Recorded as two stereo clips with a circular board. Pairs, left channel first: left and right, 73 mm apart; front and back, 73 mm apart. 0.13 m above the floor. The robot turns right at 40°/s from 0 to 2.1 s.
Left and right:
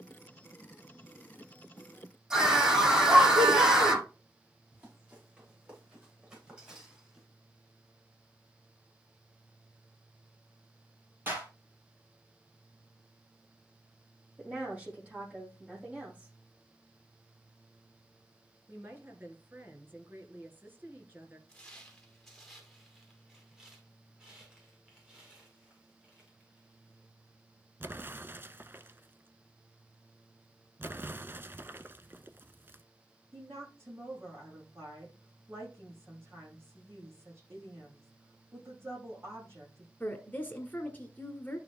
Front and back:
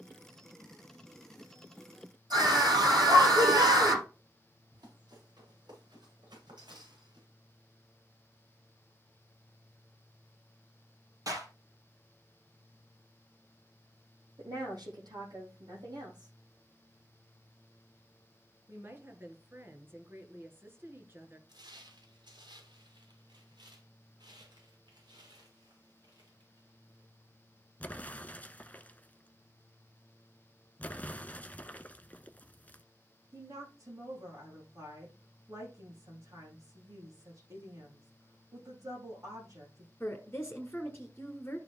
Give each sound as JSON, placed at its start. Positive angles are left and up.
{"t": 2.3, "sound": "a scream", "azimuth_deg": -170, "distance_m": 5.5}
{"t": 4.7, "sound": "running footsteps", "azimuth_deg": -155, "distance_m": 6.5}
{"t": 11.3, "sound": "a clap", "azimuth_deg": -145, "distance_m": 3.5}
{"t": 14.4, "sound": "a woman speaking", "azimuth_deg": -155, "distance_m": 4.5}
{"t": 18.7, "sound": "a woman speaking", "azimuth_deg": -135, "distance_m": 2.0}
{"t": 21.5, "sound": "footsteps", "azimuth_deg": 170, "distance_m": 2.5}
{"t": 27.8, "sound": "an explosion", "azimuth_deg": -55, "distance_m": 0.6}
{"t": 33.3, "sound": "a woman speaking", "azimuth_deg": -140, "distance_m": 5.5}
{"t": 40.0, "sound": "a woman speaking", "azimuth_deg": 40, "distance_m": 1.4}